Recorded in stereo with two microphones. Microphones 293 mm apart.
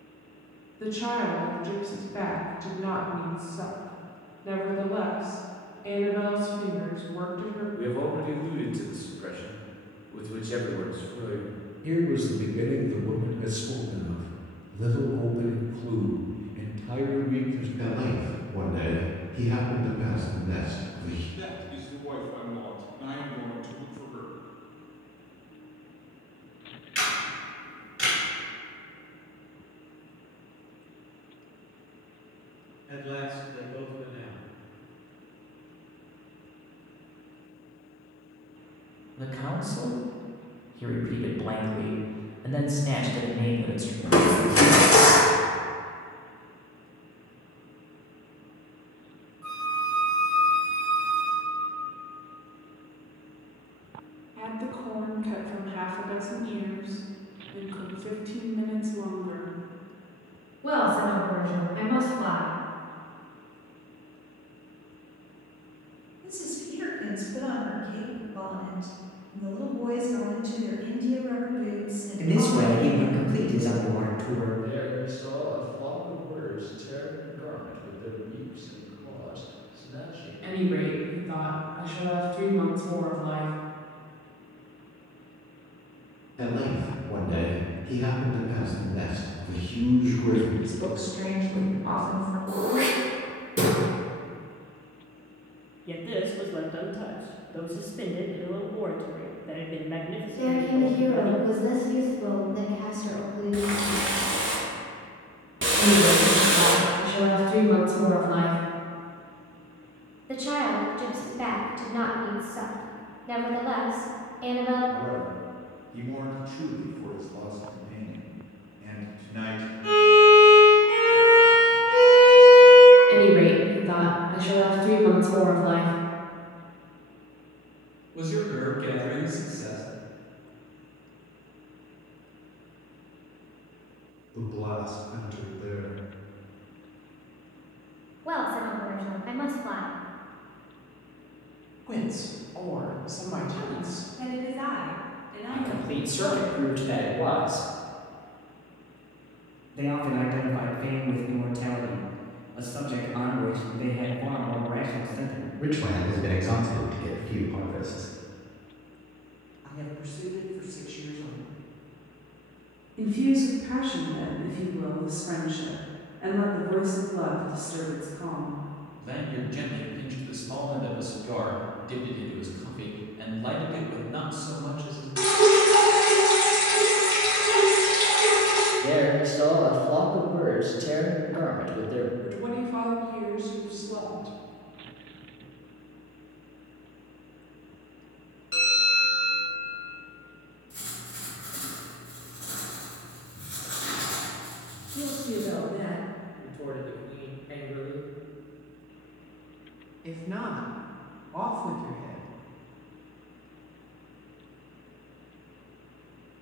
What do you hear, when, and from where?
0.8 s a woman speaking: 10° left (ahead or behind), 1.2 m
7.8 s a man speaking: 30° left (ahead or behind), 1.0 m
11.8 s a man speaking: 25° right (ahead or behind), 0.7 m
17.8 s a man speaking: 35° right (ahead or behind), 1.7 m
21.4 s a man speaking: 45° left (ahead or behind), 1.0 m
26.9 s a camera shutter: 45° right (ahead or behind), 1.7 m
32.9 s a man speaking: 50° left (ahead or behind), 1.7 m
39.2 s a man speaking: 10° left (ahead or behind), 0.8 m
44.0 s crushing: 50° left (ahead or behind), 0.6 m
49.4 s a flute: 70° right (ahead or behind), 1.9 m
54.4 s a woman speaking: 20° right (ahead or behind), 0.6 m
60.6 s a woman speaking: 50° left (ahead or behind), 2.0 m
66.2 s a woman speaking: 5° right (ahead or behind), 1.5 m
72.2 s a man speaking: 30° left (ahead or behind), 1.1 m
74.6 s a man speaking: 55° right (ahead or behind), 1.2 m
80.4 s a woman speaking: 40° right (ahead or behind), 1.3 m
86.4 s a man speaking: 50° left (ahead or behind), 1.0 m
90.6 s a woman speaking: 40° right (ahead or behind), 1.2 m
92.5 s throat clearing: 45° right (ahead or behind), 1.7 m
95.9 s a man speaking: 5° left (ahead or behind), 0.6 m
100.4 s a woman speaking: 55° left (ahead or behind), 2.0 m
103.5 s a running tap: 40° right (ahead or behind), 0.7 m
105.7 s a woman speaking: 60° left (ahead or behind), 1.9 m
110.3 s a woman speaking: 5° right (ahead or behind), 0.8 m
114.9 s a man speaking: 30° right (ahead or behind), 1.0 m
119.8 s a violin: 75° left (ahead or behind), 1.8 m
123.1 s a woman speaking: 35° left (ahead or behind), 1.1 m
128.1 s a man speaking: 30° right (ahead or behind), 1.7 m
134.3 s a man speaking: 40° left (ahead or behind), 1.2 m
138.2 s a woman speaking: 5° right (ahead or behind), 0.7 m
141.9 s a woman speaking: 10° left (ahead or behind), 0.9 m
143.5 s a woman speaking: 10° right (ahead or behind), 1.2 m
145.5 s a man speaking: 25° left (ahead or behind), 0.8 m
149.7 s a man speaking: 15° right (ahead or behind), 1.0 m
155.6 s a man speaking: 5° left (ahead or behind), 1.3 m
159.6 s a woman speaking: 10° left (ahead or behind), 1.1 m
163.0 s a woman speaking: 40° right (ahead or behind), 0.9 m
169.0 s a man speaking: 30° right (ahead or behind), 1.0 m
175.2 s dripping: 45° left (ahead or behind), 1.0 m
178.8 s a man speaking: 25° right (ahead or behind), 0.8 m
182.2 s a woman speaking: 50° right (ahead or behind), 1.0 m
188.5 s a bell: 45° left (ahead or behind), 1.6 m
190.7 s writing: 35° left (ahead or behind), 1.4 m
194.9 s a man speaking: 40° left (ahead or behind), 1.0 m
200.0 s a woman speaking: centre (ahead or behind), 0.9 m